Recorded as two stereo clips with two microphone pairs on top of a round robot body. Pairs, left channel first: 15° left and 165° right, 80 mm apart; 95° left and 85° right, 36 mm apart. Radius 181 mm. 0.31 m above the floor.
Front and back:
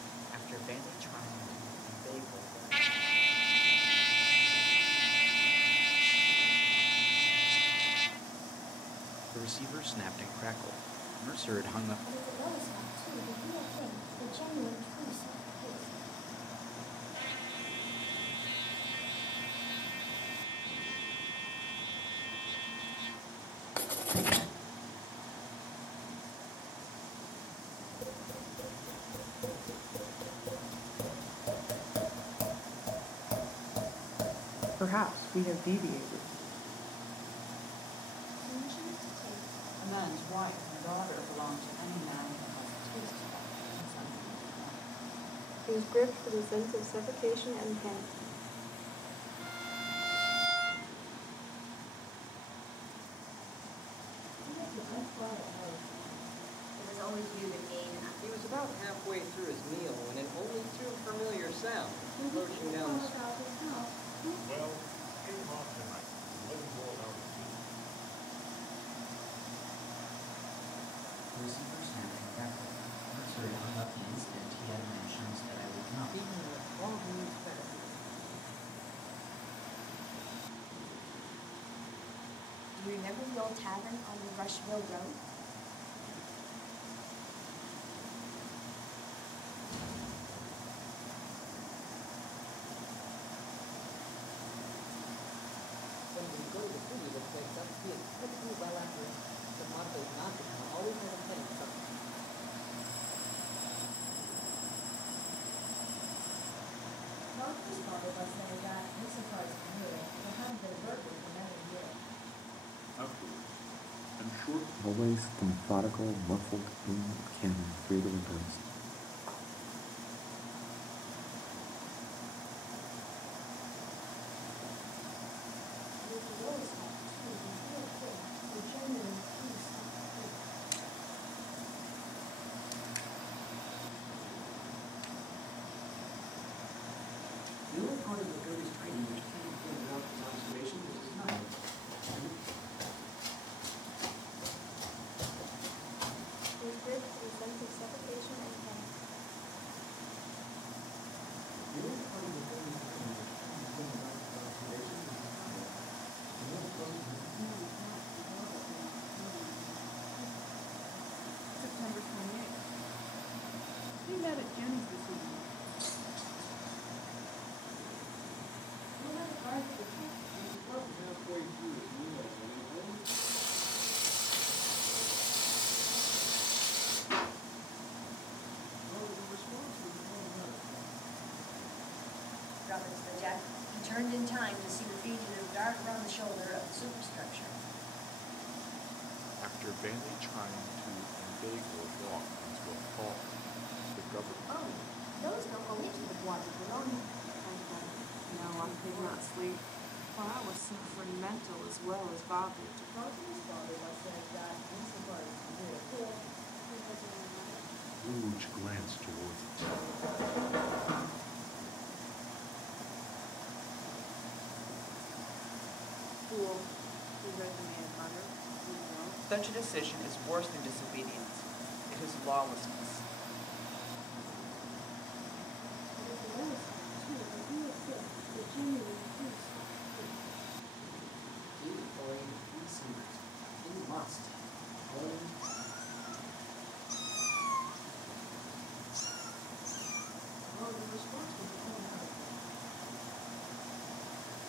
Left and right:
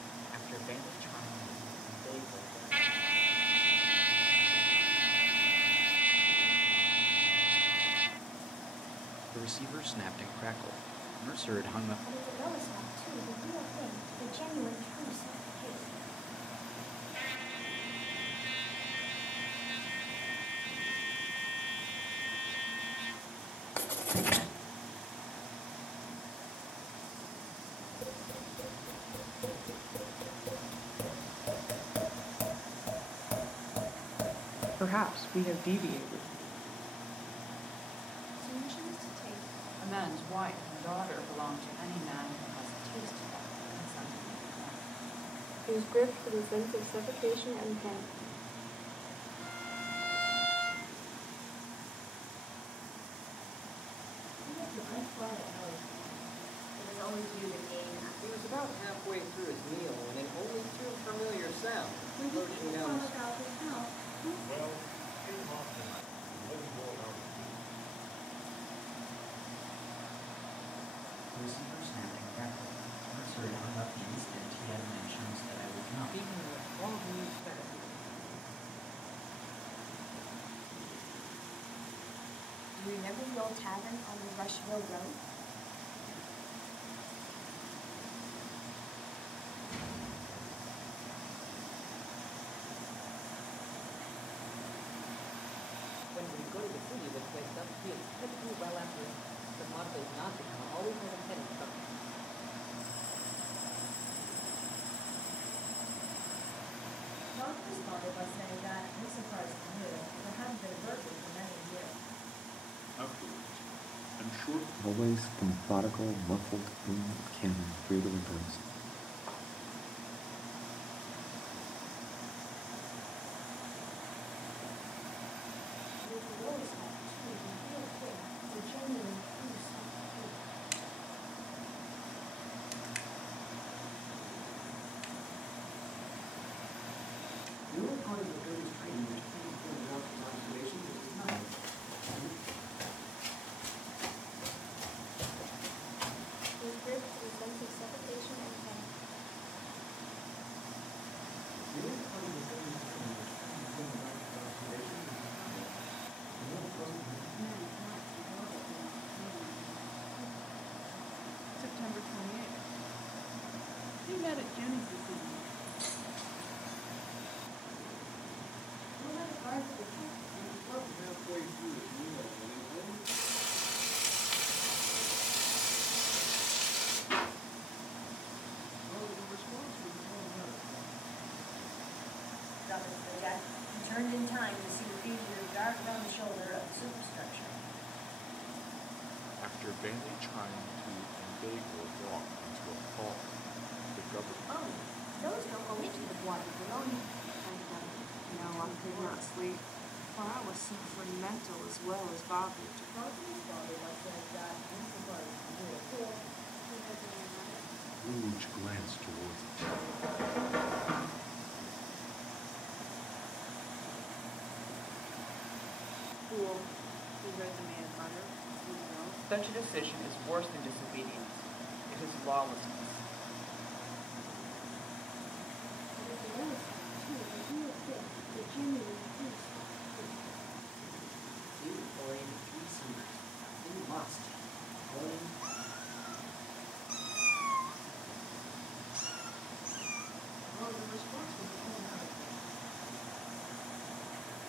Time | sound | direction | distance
0.3 | a man speaking | 115° left | 1.9 m
2.7 | a trumpet | 80° right | 0.9 m
9.3 | a man speaking | 110° right | 0.9 m
12.1 | a woman speaking | 30° left | 2.5 m
17.1 | a trumpet | 25° left | 7 m
23.8 | writing | 80° left | 1.4 m
28.0 | tapping | 60° left | 2.5 m
34.8 | a woman speaking | 50° left | 0.9 m
38.4 | a woman speaking | 5° right | 1.9 m
39.8 | a woman speaking | straight ahead | 2.5 m
45.7 | a woman speaking | 55° right | 1.7 m
49.4 | a violin | 115° left | 4 m
54.4 | a woman speaking | 10° left | 5.5 m
56.8 | a woman speaking | 100° left | 5 m
58.2 | a man speaking | 95° left | 2 m
62.2 | a woman speaking | 45° left | 9 m
64.5 | a man speaking | 100° left | 3 m
71.3 | a man speaking | 75° left | 5 m
76.1 | a man speaking | 65° left | 1.5 m
82.8 | a woman speaking | 130° left | 1.9 m
89.7 | an explosion | 35° left | 3 m
96.1 | a man speaking | 35° left | 1.5 m
102.8 | a bell | 35° left | 1.5 m
107.4 | a woman speaking | 50° left | 9 m
113.0 | a man speaking | 35° left | 1.5 m
114.8 | a man speaking | 65° left | 1.0 m
119.3 | a thud | 75° left | 2.5 m
126.0 | a woman speaking | 70° left | 3 m
130.7 | a crack | straight ahead | 3 m
137.7 | a man speaking | 110° left | 4.5 m
141.3 | running footsteps | 75° left | 3 m
146.6 | a woman speaking | 70° left | 1.9 m
151.7 | a man speaking | 65° left | 5.5 m
157.3 | a woman speaking | 45° left | 9.5 m
161.6 | a woman speaking | 40° left | 1.4 m
165.7 | keys jangling | 45° left | 8.5 m
169.0 | a woman speaking | 70° left | 6.5 m
170.3 | a man speaking | 60° left | 7 m
173.1 | frying | 20° left | 5.5 m
177.1 | a clap | 75° left | 5.5 m
178.9 | a woman speaking | 45° left | 9 m
182.7 | a woman speaking | 110° left | 3.5 m
189.4 | a man speaking | 135° left | 0.9 m
194.5 | a woman speaking | 25° right | 2.5 m
198.3 | a woman speaking | 150° left | 1.5 m
202.9 | a woman speaking | 70° left | 2.0 m
205.9 | a woman speaking | 25° left | 9 m
208.0 | a man speaking | 85° left | 1.5 m
209.6 | knocking | 30° left | 4 m
216.3 | a woman speaking | 35° right | 1.6 m
219.3 | a woman speaking | 75° right | 1.5 m
226.0 | a woman speaking | 40° left | 8.5 m
231.6 | a man speaking | 55° left | 6.5 m
235.4 | a cat meowing | 20° right | 1.9 m
240.5 | a woman speaking | 15° left | 6 m